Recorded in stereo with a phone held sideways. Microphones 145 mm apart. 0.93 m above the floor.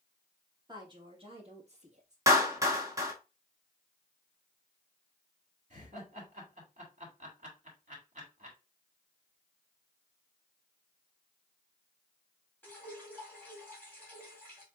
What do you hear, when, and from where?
0.7 s a woman speaking: 25° right (ahead or behind), 1.7 m; by 2.2 s 50° right (ahead or behind), 1.8 m
2.3 s a clap: 20° right (ahead or behind), 1.1 m
5.7 s laughter: 55° right (ahead or behind), 3 m
12.6 s dripping: 10° left (ahead or behind), 2.5 m